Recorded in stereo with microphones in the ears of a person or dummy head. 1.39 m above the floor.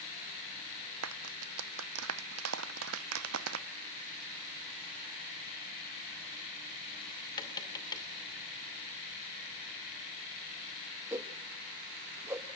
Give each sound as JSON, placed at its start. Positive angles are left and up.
{"t": 1.0, "sound": "a clap", "side_deg": -80, "distance_m": 0.8}
{"t": 7.4, "sound": "tapping", "side_deg": 20, "distance_m": 2.5}
{"t": 11.1, "sound": "a whoosh", "side_deg": -10, "distance_m": 1.2}